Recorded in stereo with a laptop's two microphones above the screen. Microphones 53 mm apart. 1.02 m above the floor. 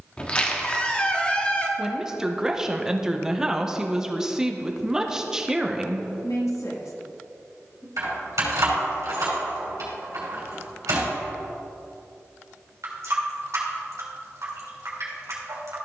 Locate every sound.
0.2 s a squeak: 20° left (ahead or behind), 0.7 m
1.8 s a woman speaking: 10° right (ahead or behind), 0.5 m
6.2 s a woman speaking: 75° left (ahead or behind), 1.4 m
8.0 s keys jangling: 80° right, 3 m
12.8 s a running tap: 65° right (ahead or behind), 2 m